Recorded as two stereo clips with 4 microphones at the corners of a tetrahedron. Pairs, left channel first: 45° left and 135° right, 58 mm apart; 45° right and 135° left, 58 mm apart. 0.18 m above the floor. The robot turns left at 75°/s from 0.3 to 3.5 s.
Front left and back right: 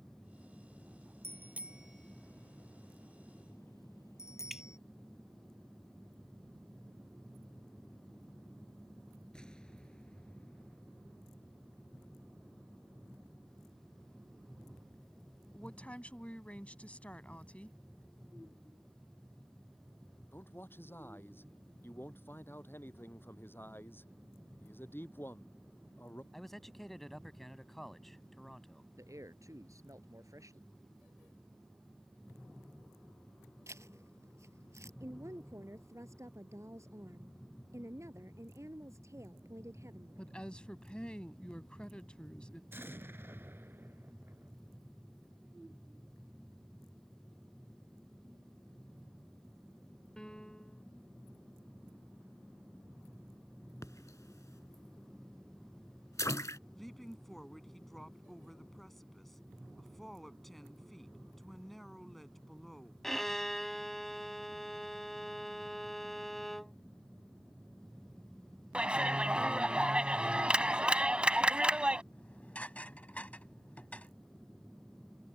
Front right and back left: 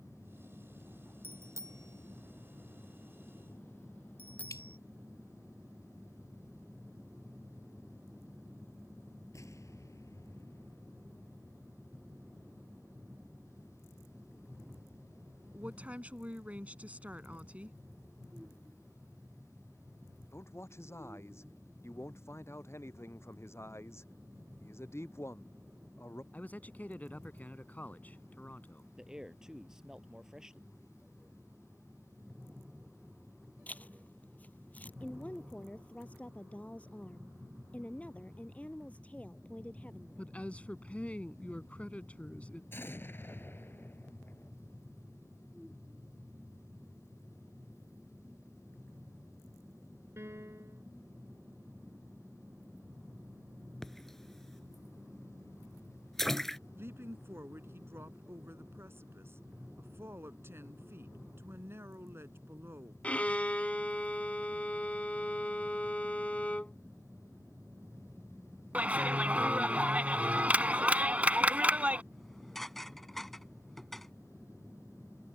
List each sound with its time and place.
1.2 s a bicycle bell: 175° right; by 4.8 s 15° left
4.5 s dripping: 45° right
9.3 s an explosion: 30° right
15.5 s a woman speaking: 95° left
20.3 s a man speaking: 5° right
26.3 s a man speaking: 35° right
29.0 s a man speaking: 145° right
33.7 s a zipper: 105° right
35.0 s a woman speaking: 110° right
40.2 s a woman speaking: 10° right
42.7 s an explosion: 90° right
50.2 s a piano: 120° left
53.8 s a splash: 40° left
56.8 s a woman speaking: 130° left
63.0 s a violin: 35° right
68.7 s a clap: 170° left
72.1 s dishes clattering: 35° left